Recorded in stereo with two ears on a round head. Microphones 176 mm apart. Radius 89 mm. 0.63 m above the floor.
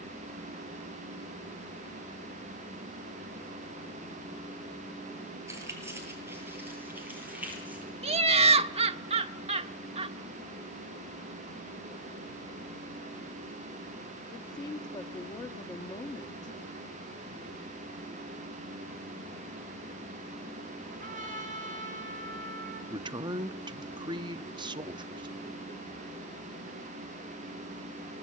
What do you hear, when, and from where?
5.5 s keys jangling: 15° right (ahead or behind), 9 m; by 7.9 s 10° right (ahead or behind), 12 m
8.0 s laughter: 30° right (ahead or behind), 1.2 m
14.3 s a woman speaking: 20° left (ahead or behind), 0.9 m
20.9 s a trumpet: 45° right (ahead or behind), 5.5 m
22.9 s a man speaking: 25° right (ahead or behind), 0.6 m